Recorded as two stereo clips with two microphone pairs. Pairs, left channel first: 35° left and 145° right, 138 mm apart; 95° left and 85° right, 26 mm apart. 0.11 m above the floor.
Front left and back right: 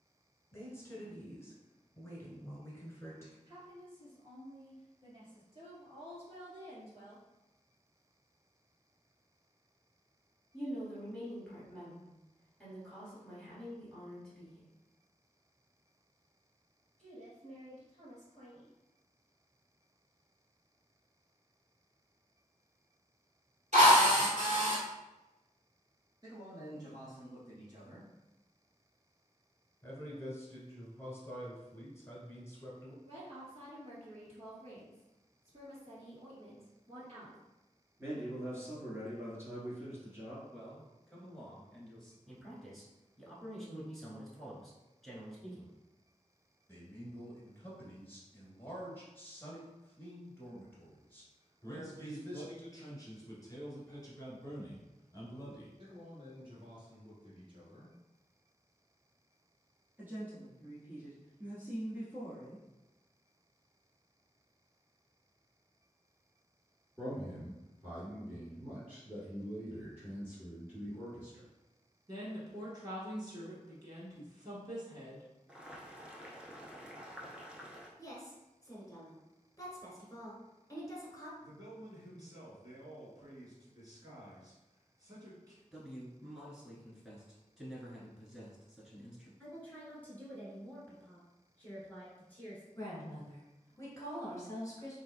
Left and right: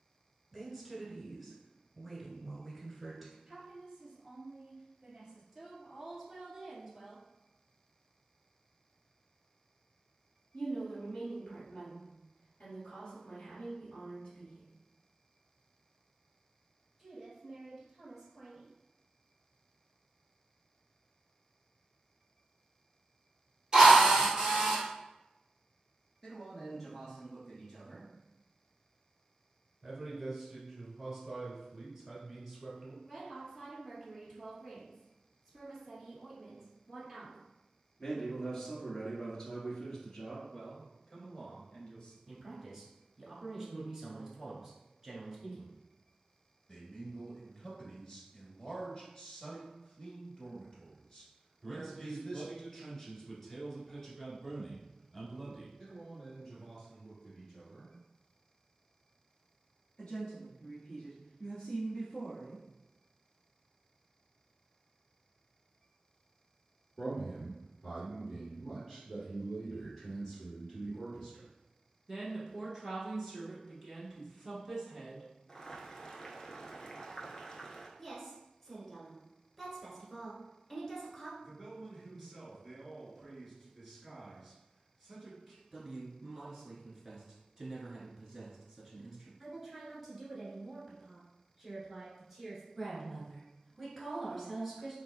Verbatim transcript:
They stood at ease, waiting while we conferred. Happiness is only the necessary. All's well that ends well. You know the remaining part, madam, and the cause of my having the honor to be here. Judith married Thomas Corney. Sigmund and Javasan looked at each other. Every vestige of hostile fleets had been swept away. Red oxide of mercury, twelve grains. Spermaceti ointment, one ounce. Maybe we'll have supper ready by the time we finish the job. Well, come along and you'll see. In practice, the operation will be somewhat as follows, generally speaking. They mingle in companies in large, sunny, clean dormitories. Grant is flooding the trenches with tales of Petrograd burning and bloody. Sigmund and Javasan looked at each other. A gentleman, he repeated. You have seen him before, eh? From him, Haydn gained much that he later transferred to the orchestra. Then the poor traveling servant began to thump his head. Yes, said Adela. That's best of all, and it doesn't cost. The bellman himself, they all praised the skies. Such a... W modestly confessed to never having possessed such an instrument. I will try not to do it any more, Papa, she replied with tears. Grandmother, we call ourselves Christians.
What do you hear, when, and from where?
0.5 s a woman speaking: straight ahead, 1.2 m
3.5 s a woman speaking: 125° right, 1.9 m
5.5 s a woman speaking: 160° right, 1.9 m
10.5 s a woman speaking: 115° left, 1.7 m
17.0 s a woman speaking: 155° right, 2.0 m
23.7 s a drill: 140° right, 1.6 m
26.2 s a man speaking: 170° right, 1.3 m
29.8 s a man speaking: 10° right, 1.1 m
33.0 s a woman speaking: 155° right, 1.9 m
38.0 s a man speaking: 155° left, 1.4 m
40.5 s a man speaking: 120° left, 1.4 m
42.3 s a man speaking: 50° right, 1.1 m
46.7 s a man speaking: 95° left, 1.3 m
51.6 s a man speaking: 45° left, 1.2 m
55.8 s a man speaking: 175° right, 2.0 m
60.0 s a woman speaking: 145° left, 1.3 m
67.0 s a man speaking: 155° left, 2.0 m
72.1 s a woman speaking: 155° right, 1.6 m
75.5 s boiling: 140° left, 0.7 m
78.0 s a woman speaking: 35° left, 1.1 m
81.4 s a man speaking: 160° right, 1.7 m
85.7 s a man speaking: 65° right, 1.2 m
89.4 s a woman speaking: 20° right, 1.6 m
92.8 s a woman speaking: 15° left, 1.4 m